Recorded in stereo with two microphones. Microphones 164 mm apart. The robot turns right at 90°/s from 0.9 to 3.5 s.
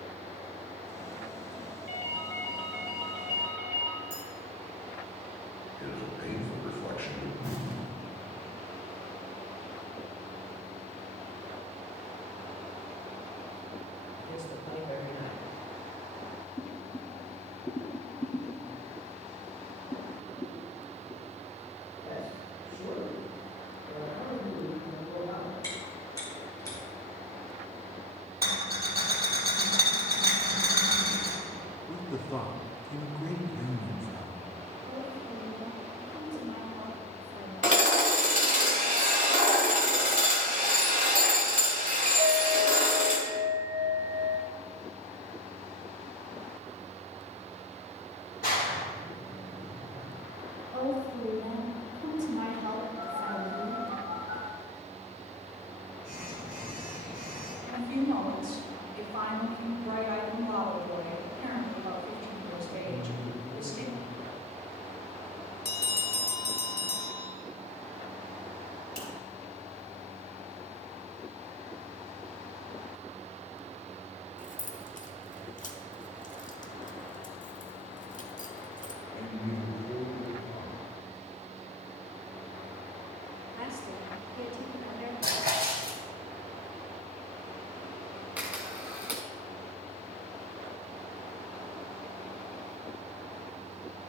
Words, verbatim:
Here's a painful reflection. Here's the pipe every night. Yes, sure. But how do we go out? With the thought came a great yearning from Oh, freedom, come to my help, Sally. In a few moments, a fine-looking, bright-eyed mulatto boy, apparently about fifteen years of age, was in.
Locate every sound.
1.9 s a ringtone: 115° left, 1.8 m; by 4.0 s 95° right, 1.8 m
4.1 s a clink: 10° right (ahead or behind), 3 m
5.8 s a man speaking: 15° left (ahead or behind), 2.5 m
7.4 s an explosion: 20° right (ahead or behind), 1.4 m
14.2 s a man speaking: 50° left (ahead or behind), 3 m
16.6 s boiling: 20° left (ahead or behind), 0.6 m
22.0 s a man speaking: 25° left (ahead or behind), 4 m
25.6 s chewing: 20° left (ahead or behind), 2.5 m
28.4 s a rattle: 75° right (ahead or behind), 3 m
31.9 s a man speaking: 15° left (ahead or behind), 0.8 m
34.9 s a woman speaking: 45° right (ahead or behind), 2.5 m
37.6 s hammering: 55° right (ahead or behind), 1.4 m
42.2 s a bell: 35° right (ahead or behind), 1.5 m
48.4 s a clap: 65° left (ahead or behind), 2.5 m
50.7 s a woman speaking: 50° right (ahead or behind), 3.5 m
53.0 s a phone buzzing: 60° right (ahead or behind), 3 m
57.6 s a woman speaking: 65° right (ahead or behind), 3 m
62.8 s a man speaking: 55° left (ahead or behind), 1.6 m
65.7 s a bell: 75° left (ahead or behind), 0.9 m
69.0 s a finger snap: 75° left (ahead or behind), 3.5 m
74.4 s keys jangling: 55° left (ahead or behind), 0.7 m
79.1 s a man speaking: 40° left (ahead or behind), 2.5 m
83.5 s a woman speaking: 65° right (ahead or behind), 1.9 m
85.2 s a splash: 65° right (ahead or behind), 3 m
88.4 s a camera shutter: 10° right (ahead or behind), 1.3 m